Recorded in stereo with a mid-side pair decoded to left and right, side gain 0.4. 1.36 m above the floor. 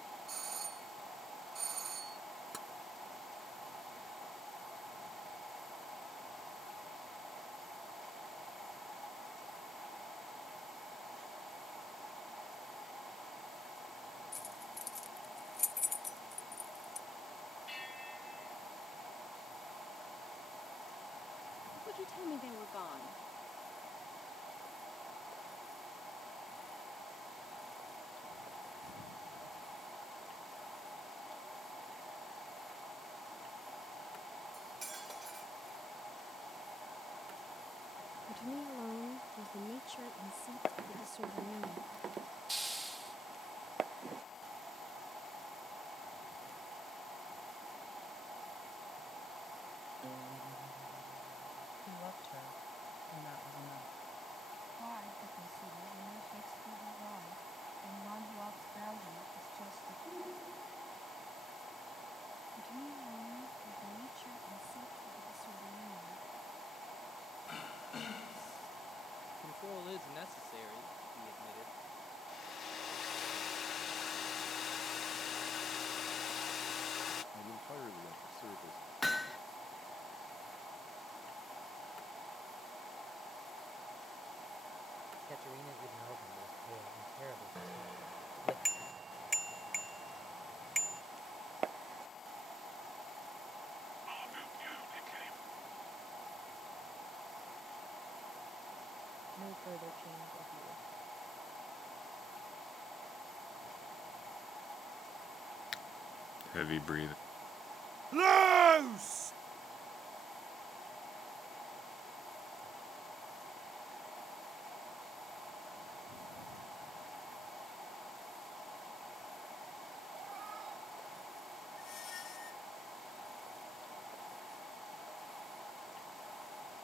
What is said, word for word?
You told me they were gone. But to me alone was the nature and seat of the disorder in me. He loved her, and that was enough. Why, if you consider William Shakespeare's wife, and one who ought to value is just a fool. But to me alone was the nature and seat of the disorder in me. Control is necessary, he admitted. I'm entirely at the service. Katerina Ivanovna was pale and terribly concerned. Oh, look, you became. No further change of you. Heavy breathing. Loose!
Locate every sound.
0.3 s a doorbell: 50° right
2.5 s tapping: 10° right
14.3 s keys jangling: 35° left
17.7 s a bell: 10° left
21.8 s a woman speaking: 50° left
34.5 s cutlery clinking: 25° right
38.3 s a woman speaking: 15° left
40.8 s running footsteps: 50° right
42.5 s a hiss: 10° right
44.0 s a thud: 40° right
50.0 s a guitar: 35° right
51.9 s a woman speaking: 60° left
54.8 s a woman speaking: 10° right
60.0 s a shout: straight ahead
62.6 s a woman speaking: 5° left
67.5 s throat clearing: 50° left
69.4 s a man speaking: 50° left
72.3 s a hair dryer: 65° left
77.3 s a man speaking: 55° left
79.0 s hammering: 10° left
85.3 s a man speaking: 25° right
87.5 s a bicycle bell: 10° right
94.1 s whispering: 20° right
99.4 s a woman speaking: 55° right
105.7 s breathing: 55° left
108.1 s a shout: 60° right
120.1 s a cat meowing: 60° right
121.8 s a squeak: 65° left